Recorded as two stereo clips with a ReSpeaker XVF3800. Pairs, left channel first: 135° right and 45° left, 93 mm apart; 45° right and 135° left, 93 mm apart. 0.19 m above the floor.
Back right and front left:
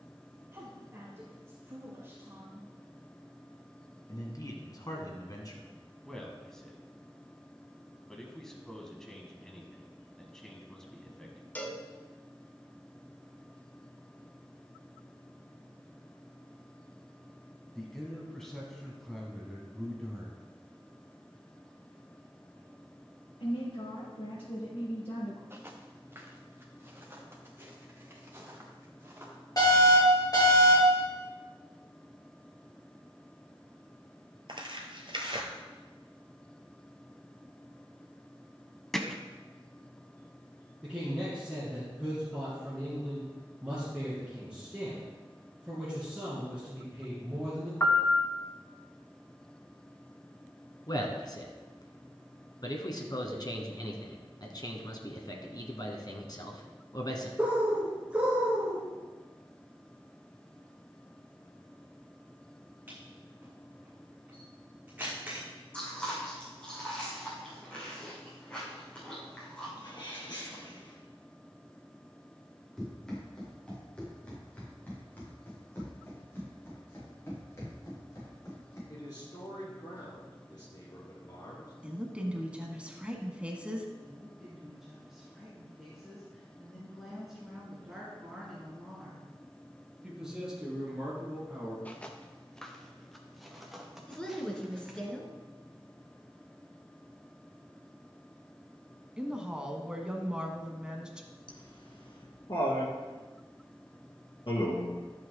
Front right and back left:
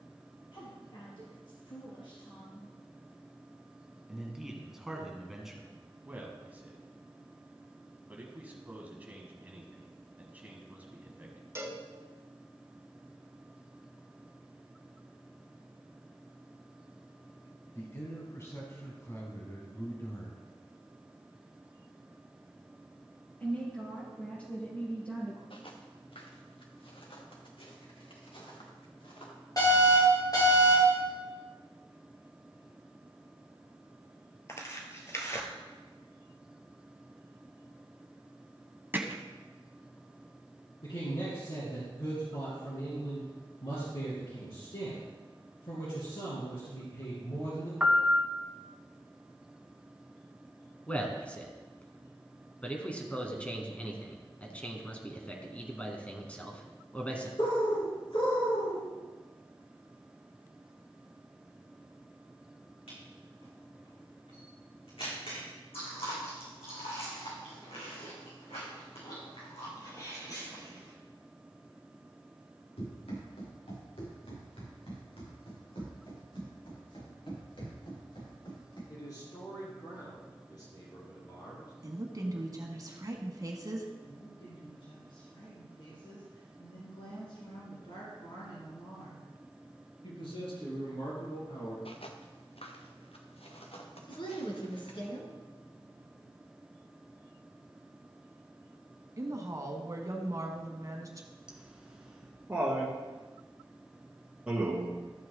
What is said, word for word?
And it's foolish, Tom. And indeed, it's hardly an adventure. Well, I said, but if we suppose a change in anything, then change must be effected. The inner perception clouded and grew dark. And may God grant that it may be done. The king next said that goods bought from England must bear the king's stamp, for which a sum was to be paid more than the... Well, I said, but if we suppose a change in anything, that change must be effected either by the thing itself, or by some... Into each other's frightened faces. Looked into each other's frightened faces, and then glanced round the dark barn in alarm. He possessed a remarkable power. What was he, Miss Dale? In the hall, where young Marvel had managed. Hi. Hello.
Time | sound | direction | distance
0.5 | a woman speaking | 20° right | 3.5 m
4.1 | a man speaking | 140° right | 1.6 m
6.0 | a man speaking | 155° left | 1.4 m
11.6 | a cowbell | 170° left | 1.1 m
17.8 | a man speaking | 55° right | 1.4 m
23.4 | a woman speaking | 120° right | 4 m
25.5 | footsteps | 20° right | 1.6 m
29.6 | an alarm | 90° right | 4.5 m
34.5 | tearing paper | 15° left | 1.3 m
38.9 | hammering | 145° left | 0.9 m
40.8 | a man speaking | 35° right | 3 m
47.8 | a piano | 155° right | 0.8 m
50.9 | a man speaking | 115° right | 1.5 m
57.4 | a bird | 30° right | 3 m
62.9 | a camera shutter | 25° right | 5 m
65.7 | chewing | 55° right | 4 m
69.8 | a sneeze | 95° right | 4 m
72.8 | running footsteps | 50° right | 5 m
78.9 | a man speaking | 90° right | 4 m
81.8 | a woman speaking | 115° left | 1.4 m
84.0 | a woman speaking | 40° right | 3 m
90.0 | a man speaking | 35° right | 4 m
91.8 | footsteps | 60° right | 1.3 m
94.1 | a woman speaking | 55° right | 2 m
99.2 | a woman speaking | 120° left | 1.3 m
101.5 | laughter | 145° right | 2 m